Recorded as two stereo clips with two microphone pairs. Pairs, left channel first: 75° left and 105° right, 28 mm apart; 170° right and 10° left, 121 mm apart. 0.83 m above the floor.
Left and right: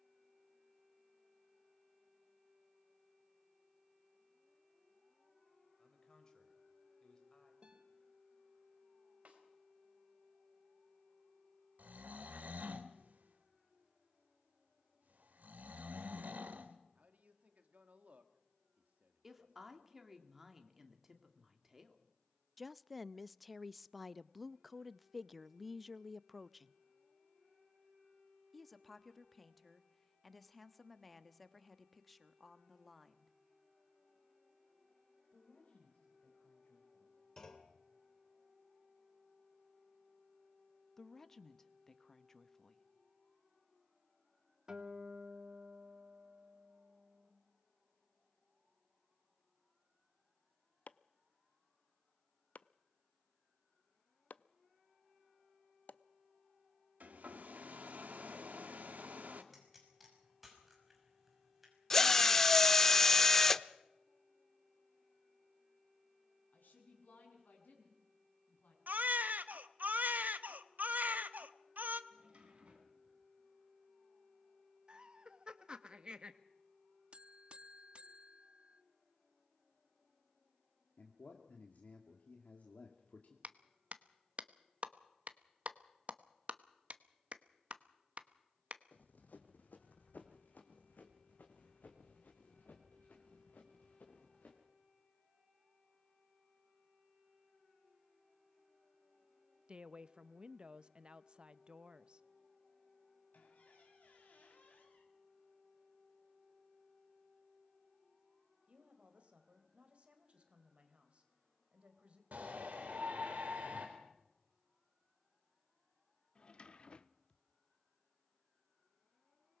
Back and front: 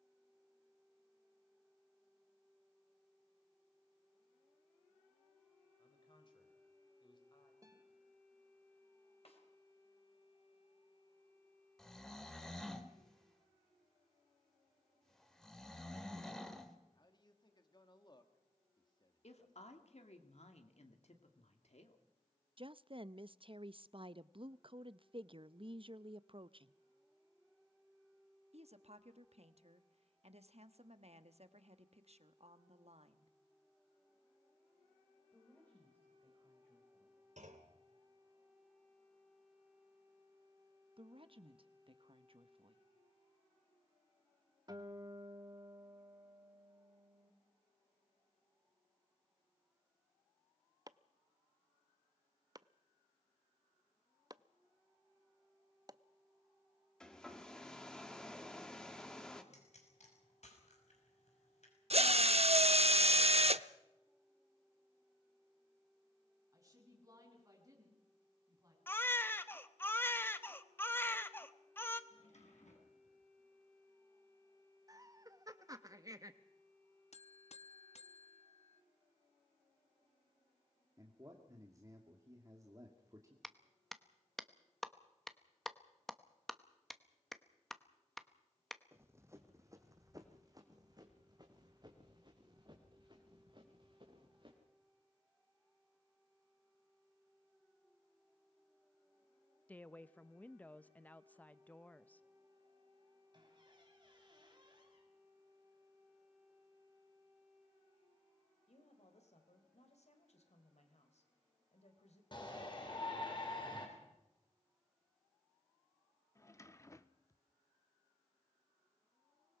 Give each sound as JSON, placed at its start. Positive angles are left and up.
{"t": 5.8, "sound": "a man speaking", "azimuth_deg": 140, "distance_m": 3.5}
{"t": 7.6, "sound": "a guitar", "azimuth_deg": -50, "distance_m": 3.0}
{"t": 9.2, "sound": "a snare drum", "azimuth_deg": -140, "distance_m": 4.0}
{"t": 11.8, "sound": "snoring", "azimuth_deg": -85, "distance_m": 2.0}
{"t": 16.9, "sound": "a man speaking", "azimuth_deg": -125, "distance_m": 2.0}
{"t": 19.2, "sound": "a woman speaking", "azimuth_deg": 175, "distance_m": 2.5}
{"t": 22.6, "sound": "a woman speaking", "azimuth_deg": -15, "distance_m": 0.5}
{"t": 28.5, "sound": "a woman speaking", "azimuth_deg": -10, "distance_m": 1.2}
{"t": 35.3, "sound": "a woman speaking", "azimuth_deg": 115, "distance_m": 5.0}
{"t": 37.4, "sound": "a clunk", "azimuth_deg": 5, "distance_m": 2.5}
{"t": 41.0, "sound": "a woman speaking", "azimuth_deg": 5, "distance_m": 1.0}
{"t": 44.7, "sound": "a guitar", "azimuth_deg": -40, "distance_m": 2.0}
{"t": 50.9, "sound": "chopping", "azimuth_deg": 65, "distance_m": 0.5}
{"t": 57.0, "sound": "a hair dryer", "azimuth_deg": -85, "distance_m": 1.9}
{"t": 59.5, "sound": "a pop", "azimuth_deg": 170, "distance_m": 5.5}
{"t": 61.9, "sound": "a drill", "azimuth_deg": 0, "distance_m": 0.6}
{"t": 66.5, "sound": "a woman speaking", "azimuth_deg": 70, "distance_m": 7.0}
{"t": 68.9, "sound": "a baby crying", "azimuth_deg": -100, "distance_m": 0.9}
{"t": 72.1, "sound": "a drawer", "azimuth_deg": -150, "distance_m": 5.5}
{"t": 74.9, "sound": "laughter", "azimuth_deg": -50, "distance_m": 0.8}
{"t": 77.1, "sound": "a buzzer", "azimuth_deg": -150, "distance_m": 0.8}
{"t": 81.0, "sound": "a man speaking", "azimuth_deg": 70, "distance_m": 2.0}
{"t": 83.4, "sound": "a clap", "azimuth_deg": -85, "distance_m": 1.0}
{"t": 88.9, "sound": "running footsteps", "azimuth_deg": 75, "distance_m": 2.0}
{"t": 99.7, "sound": "a woman speaking", "azimuth_deg": -105, "distance_m": 0.7}
{"t": 103.3, "sound": "a squeak", "azimuth_deg": 60, "distance_m": 4.5}
{"t": 108.7, "sound": "a woman speaking", "azimuth_deg": -150, "distance_m": 3.5}
{"t": 112.3, "sound": "a shout", "azimuth_deg": -125, "distance_m": 3.5}
{"t": 116.3, "sound": "a drawer", "azimuth_deg": 125, "distance_m": 0.6}